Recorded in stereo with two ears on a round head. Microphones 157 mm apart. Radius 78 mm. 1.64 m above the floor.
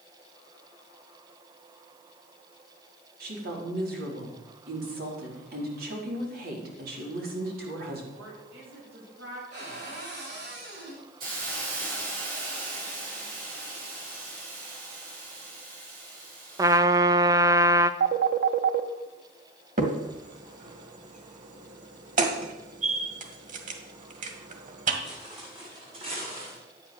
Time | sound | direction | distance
3.2 | a woman speaking | 55° right (ahead or behind) | 4.5 m
8.1 | a woman speaking | 75° right (ahead or behind) | 9 m
9.5 | a cupboard door | 65° right (ahead or behind) | 8.5 m
11.2 | a hiss | 55° right (ahead or behind) | 6.5 m
16.6 | a trumpet | 20° right (ahead or behind) | 0.6 m
18.0 | a phone ringing | 50° right (ahead or behind) | 1.1 m
19.8 | a crack | 45° right (ahead or behind) | 2 m
25.0 | footsteps | 20° right (ahead or behind) | 7.5 m